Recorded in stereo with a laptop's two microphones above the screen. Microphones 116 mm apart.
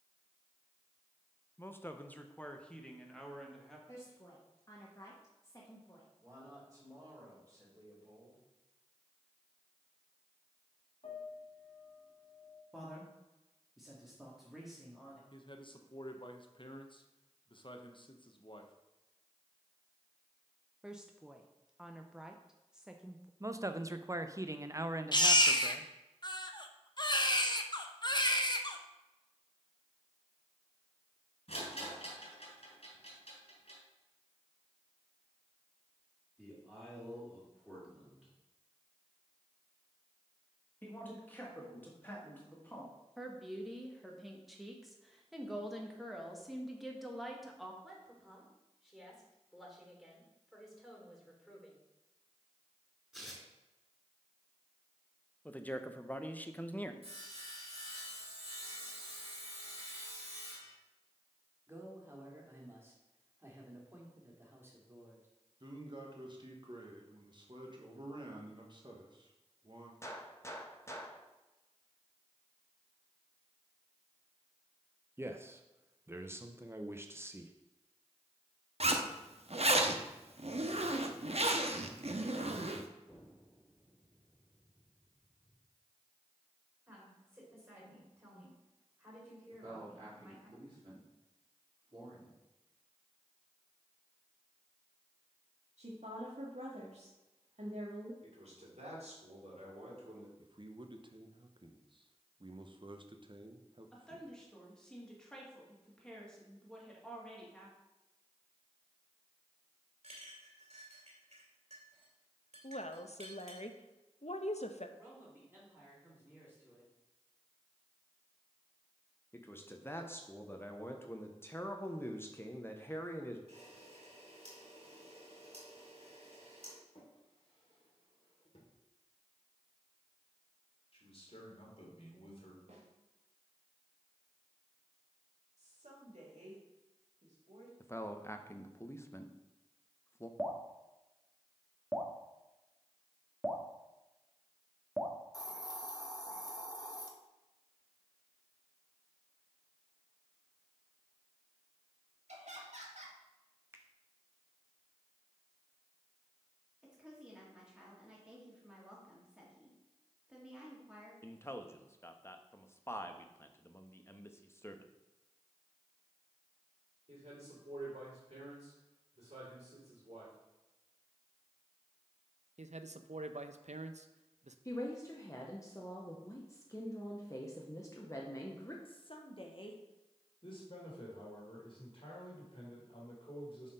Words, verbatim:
Most ovens require heating an hour and a half. First point. Honor bright. Second point. Why not tomorrow, said Leopold. Father, he said to stop racing on it. He's had it supported by his parents, beside him sits his wife. First boy, honor bright. Second boy. Most ovens require heating an hour and a half for bread. The Isle of Portland. He wanted capital to patent the palm. Her beauty, her pink cheeks, and golden curls seemed to give delight to all. What, Papa? She asked, blushing again, for his tone was reproving. With a jerk of her body, she comes near. Go, however, I must. I have an appointment at the House of Lords. Soon got to a steep grade when the sledge overran and upset us. One. Yes, there is something I wish to see. Come, sit beside me. Tell me, how did you hear about me? Acting policeman, Florian. She thought of her brothers and their rule. It was to that school that I wanted to enlist. If we would attain Hawkins, we must first attain Hawkins. A thunderstorm seemed a trifle in comparison with what had already happened. Well, said Larry, what is a fe- Rome of the Empire comes nearest to it. It was to that school that I went when the terrible news came that Harry and his... She was staring up at me with her... Someday, his boy... The fellow acting the policeman, Flo... Cozy enough, my child, and I thank you for my welcome, said he. But may I inquire? Intelligence got that from a spy we planted among the embassy servants. His head is supported by his parents. Beside him sits his wife. His head is supported by his parents. She raised her head and saw the white skin-drawn face of Mister Redmayne grit someday. This benefit, however, is entirely dependent on the coexistence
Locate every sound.
1.6 s a man speaking: 20° left (ahead or behind), 0.6 m; by 3.8 s 5° left (ahead or behind), 1.7 m
3.9 s a woman speaking: 25° left (ahead or behind), 1.1 m
6.2 s a man speaking: 30° right (ahead or behind), 3 m
11.0 s a piano: 60° left (ahead or behind), 1.7 m
12.7 s a man speaking: centre (ahead or behind), 1.7 m
15.3 s a man speaking: 45° left (ahead or behind), 0.7 m
20.8 s a woman speaking: 5° right (ahead or behind), 0.6 m
23.4 s a man speaking: 25° right (ahead or behind), 0.6 m
25.1 s a baby crying: 40° left (ahead or behind), 0.7 m
31.5 s a rattle: 60° left (ahead or behind), 4 m
36.4 s a man speaking: centre (ahead or behind), 2.0 m
40.8 s a man speaking: 15° left (ahead or behind), 1.5 m
43.2 s a woman speaking: centre (ahead or behind), 1.6 m
47.8 s a woman speaking: centre (ahead or behind), 3.5 m
53.1 s tearing paper: centre (ahead or behind), 4 m
55.5 s a man speaking: 15° left (ahead or behind), 0.7 m
57.0 s sawing: 60° right (ahead or behind), 2.5 m
61.7 s a man speaking: 20° right (ahead or behind), 2.5 m
65.6 s a man speaking: 40° right (ahead or behind), 1.2 m
70.0 s a gunshot: 25° left (ahead or behind), 1.1 m
75.2 s a man speaking: 20° right (ahead or behind), 0.6 m
78.8 s a zipper: 65° right (ahead or behind), 0.7 m
83.1 s an explosion: 5° left (ahead or behind), 3.5 m
86.9 s a woman speaking: 20° right (ahead or behind), 3.5 m
89.5 s a man speaking: 45° right (ahead or behind), 3 m
95.8 s a woman speaking: 85° right, 1.4 m
98.2 s a man speaking: 70° right (ahead or behind), 2.5 m
100.4 s a man speaking: 45° right (ahead or behind), 0.7 m
103.9 s a woman speaking: 5° left (ahead or behind), 1.7 m
110.0 s a clink: 70° right (ahead or behind), 2.5 m
112.6 s a woman speaking: 70° left (ahead or behind), 0.7 m
115.0 s a man speaking: 20° right (ahead or behind), 2.5 m
119.3 s a man speaking: 20° left (ahead or behind), 0.7 m
123.5 s a camera shutter: 70° right (ahead or behind), 4 m
127.0 s a drawer: 50° left (ahead or behind), 2 m
130.9 s a man speaking: 50° left (ahead or behind), 3 m
132.7 s a snare drum: 70° right (ahead or behind), 2.5 m
135.6 s a woman speaking: 75° right (ahead or behind), 2.5 m
137.8 s a man speaking: 25° left (ahead or behind), 0.8 m
140.4 s dripping: 10° right (ahead or behind), 1.3 m
145.3 s a hiss: 30° left (ahead or behind), 1.2 m
152.3 s laughter: 75° right (ahead or behind), 2 m
153.7 s a finger snap: 20° right (ahead or behind), 1.0 m
156.8 s a woman speaking: 5° right (ahead or behind), 1.9 m
161.2 s a man speaking: 20° left (ahead or behind), 0.9 m
167.1 s a man speaking: 65° right (ahead or behind), 3.5 m
172.6 s a man speaking: 80° right, 0.6 m
174.7 s a woman speaking: 25° left (ahead or behind), 0.8 m
178.8 s a woman speaking: 50° left (ahead or behind), 1.0 m
180.4 s a man speaking: 45° left (ahead or behind), 1.6 m